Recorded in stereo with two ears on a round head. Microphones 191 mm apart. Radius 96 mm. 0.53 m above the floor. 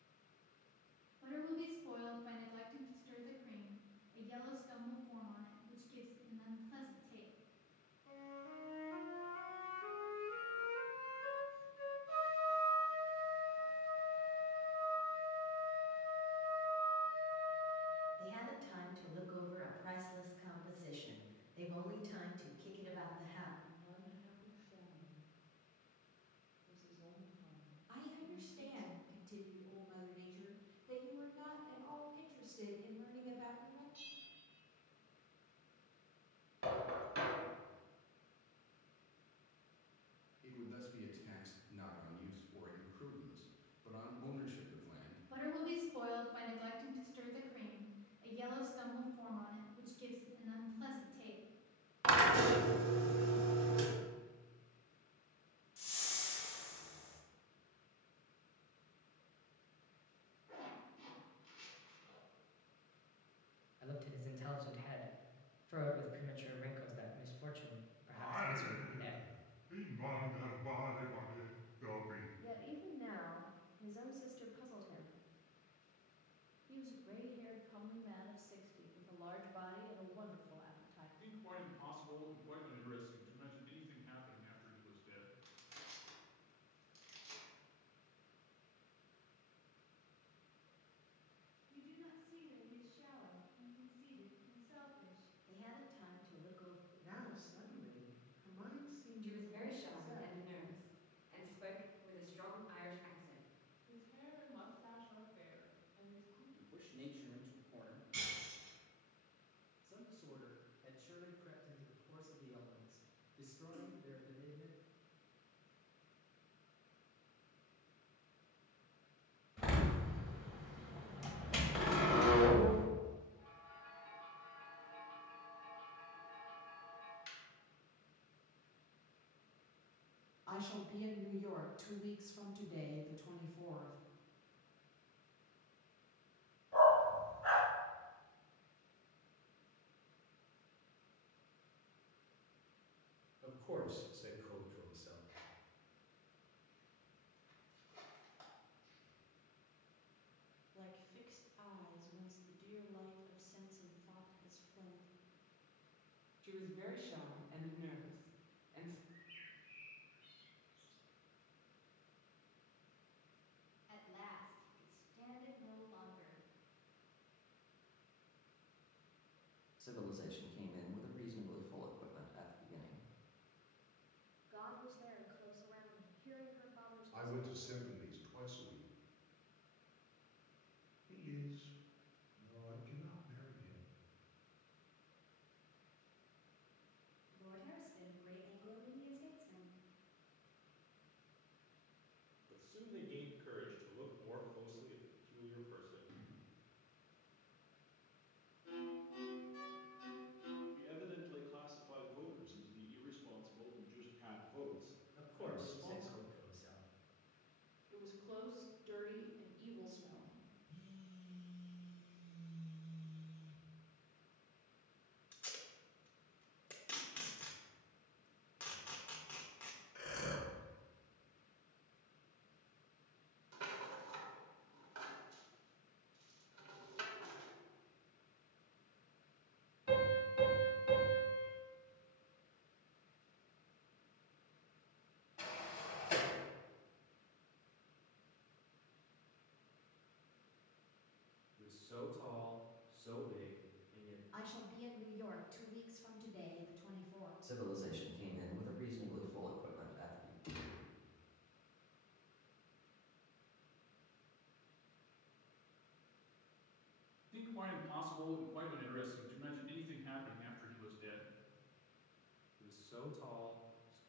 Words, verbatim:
Butter will be spoiled by neglecting to stir the cream. A yellow scum will form on it, which gives an unpleasant taste. They haven't time to look over a priceless composition. They've only time to kick it about the house. An unhappy family. This is only fun. I understand, continued Old Mother Nature, that you are not at all interested in learning about your mother. It would thus be a tax not on use or imprudence, but on ownership of land. Butter will be spoiled by neglecting to stir the cream. A yellow scum will form on it, which gives an unpleasant taste. I looked at his intelligent head, furrowed with premature wrinkles that misfortune, perhaps misery, had Yet even now, his own sister puzzled him. He was a gray-haired, comely man of sixty, with a large body and a wonderful appetite. It seemed quite impossible and quite uninteresting to imagine anything happening after he was dead. You do not see that he is shallow and conceited and selfish. They haven't time to look over. Now, suddenly, her mind seemed... She was very shy and nervous, and spoke with a strong Irish accent. His hair and mustache are fair, and his cou... You push nature into a corner. Some disorder had surely crept into the course of the elements, destroying their benignant... I shall be in New York two weeks from today, the twenty-fourth. Of course, said Cope to himself. Like fixed eyes whence the dear light of sense and thought has fled. She was very shy and nervous, and... At last, he could stand it no longer. Civilization came in with a reasonably full equipment at the beginning. God was there close around, hearing her father's... I went to symphonies twice a week. He is... No, I cannot marry him. Lord Harriston, great Anglo-Indian statesman. But soon they gained courage to look more closely at the peculiar person. We evidently classify voters as the irresponsible who just can't vote. Of course, said Cope to himself. It was close, dirty, and evil-smelling. He was so tall, so big, and yet... I shall be in New York two weeks from today, the twenty-fourth. Civilization came in with a reasonably full equipment at the beginning. It seemed quite impossible and quite uninteresting to imagine anything happening after he was dead. He was so tall,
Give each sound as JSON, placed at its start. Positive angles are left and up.
{"t": 1.2, "sound": "a woman speaking", "side_deg": -15, "distance_m": 1.7}
{"t": 8.1, "sound": "a flute", "side_deg": 40, "distance_m": 1.0}
{"t": 12.1, "sound": "a trumpet", "side_deg": -5, "distance_m": 1.8}
{"t": 18.2, "sound": "a woman speaking", "side_deg": -40, "distance_m": 1.8}
{"t": 23.6, "sound": "a woman speaking", "side_deg": 35, "distance_m": 1.4}
{"t": 27.9, "sound": "a woman speaking", "side_deg": -20, "distance_m": 1.3}
{"t": 33.9, "sound": "a bell", "side_deg": -10, "distance_m": 1.4}
{"t": 36.6, "sound": "knocking", "side_deg": -45, "distance_m": 1.5}
{"t": 40.4, "sound": "a man speaking", "side_deg": 35, "distance_m": 1.0}
{"t": 45.3, "sound": "a woman speaking", "side_deg": -25, "distance_m": 1.4}
{"t": 52.0, "sound": "a drill", "side_deg": -75, "distance_m": 0.7}
{"t": 55.8, "sound": "a whoosh", "side_deg": 30, "distance_m": 0.6}
{"t": 60.5, "sound": "a zipper", "side_deg": 5, "distance_m": 1.4}
{"t": 63.8, "sound": "a man speaking", "side_deg": 40, "distance_m": 0.8}
{"t": 68.2, "sound": "singing", "side_deg": 5, "distance_m": 1.0}
{"t": 72.4, "sound": "a woman speaking", "side_deg": 20, "distance_m": 0.8}
{"t": 76.7, "sound": "a woman speaking", "side_deg": -15, "distance_m": 0.7}
{"t": 81.2, "sound": "a man speaking", "side_deg": 20, "distance_m": 1.3}
{"t": 85.4, "sound": "crushing", "side_deg": -30, "distance_m": 0.9}
{"t": 91.7, "sound": "a woman speaking", "side_deg": -40, "distance_m": 1.8}
{"t": 95.5, "sound": "a woman speaking", "side_deg": 20, "distance_m": 0.7}
{"t": 96.9, "sound": "a woman speaking", "side_deg": -5, "distance_m": 1.2}
{"t": 99.2, "sound": "a woman speaking", "side_deg": -5, "distance_m": 1.9}
{"t": 103.9, "sound": "a woman speaking", "side_deg": 10, "distance_m": 1.9}
{"t": 106.5, "sound": "a man speaking", "side_deg": -5, "distance_m": 1.1}
{"t": 108.1, "sound": "breaking glass", "side_deg": -55, "distance_m": 1.6}
{"t": 109.8, "sound": "a man speaking", "side_deg": -5, "distance_m": 0.9}
{"t": 113.7, "sound": "a splash", "side_deg": -5, "distance_m": 1.4}
{"t": 119.6, "sound": "a door slam", "side_deg": 0, "distance_m": 1.3}
{"t": 123.4, "sound": "a bell", "side_deg": 10, "distance_m": 1.3}
{"t": 127.3, "sound": "laughter", "side_deg": 45, "distance_m": 1.0}
{"t": 130.5, "sound": "a woman speaking", "side_deg": 20, "distance_m": 0.9}
{"t": 136.7, "sound": "a dog barking", "side_deg": 5, "distance_m": 1.9}
{"t": 143.4, "sound": "a man speaking", "side_deg": -25, "distance_m": 1.0}
{"t": 145.3, "sound": "tearing paper", "side_deg": -10, "distance_m": 1.3}
{"t": 150.7, "sound": "a woman speaking", "side_deg": 30, "distance_m": 1.1}
{"t": 156.4, "sound": "a woman speaking", "side_deg": -25, "distance_m": 0.9}
{"t": 159.1, "sound": "a bird", "side_deg": -35, "distance_m": 2.0}
{"t": 163.9, "sound": "a woman speaking", "side_deg": 30, "distance_m": 1.6}
{"t": 169.8, "sound": "a man speaking", "side_deg": 20, "distance_m": 0.6}
{"t": 174.5, "sound": "a woman speaking", "side_deg": -40, "distance_m": 0.8}
{"t": 177.1, "sound": "a man speaking", "side_deg": -45, "distance_m": 0.9}
{"t": 181.1, "sound": "a man speaking", "side_deg": 45, "distance_m": 0.9}
{"t": 187.3, "sound": "a woman speaking", "side_deg": 25, "distance_m": 1.3}
{"t": 192.5, "sound": "a man speaking", "side_deg": -30, "distance_m": 0.9}
{"t": 196.1, "sound": "an explosion", "side_deg": -35, "distance_m": 1.0}
{"t": 198.7, "sound": "a violin", "side_deg": 65, "distance_m": 0.8}
{"t": 200.8, "sound": "a man speaking", "side_deg": -10, "distance_m": 1.5}
{"t": 205.2, "sound": "a man speaking", "side_deg": 5, "distance_m": 1.4}
{"t": 207.9, "sound": "a woman speaking", "side_deg": -35, "distance_m": 1.2}
{"t": 210.7, "sound": "a phone buzzing", "side_deg": 50, "distance_m": 1.5}
{"t": 215.3, "sound": "tape being pulled", "side_deg": 10, "distance_m": 0.6}
{"t": 219.9, "sound": "breathing", "side_deg": 45, "distance_m": 0.7}
{"t": 223.5, "sound": "a rattle", "side_deg": -75, "distance_m": 0.8}
{"t": 229.9, "sound": "a piano", "side_deg": -25, "distance_m": 1.8}
{"t": 235.4, "sound": "a sliding door", "side_deg": 35, "distance_m": 0.8}
{"t": 241.6, "sound": "a man speaking", "side_deg": -10, "distance_m": 1.7}
{"t": 244.3, "sound": "a woman speaking", "side_deg": 5, "distance_m": 0.8}
{"t": 247.4, "sound": "a man speaking", "side_deg": -30, "distance_m": 2.0}
{"t": 250.4, "sound": "a gunshot", "side_deg": 25, "distance_m": 0.9}
{"t": 257.3, "sound": "a man speaking", "side_deg": -15, "distance_m": 1.9}
{"t": 262.6, "sound": "a man speaking", "side_deg": 15, "distance_m": 0.6}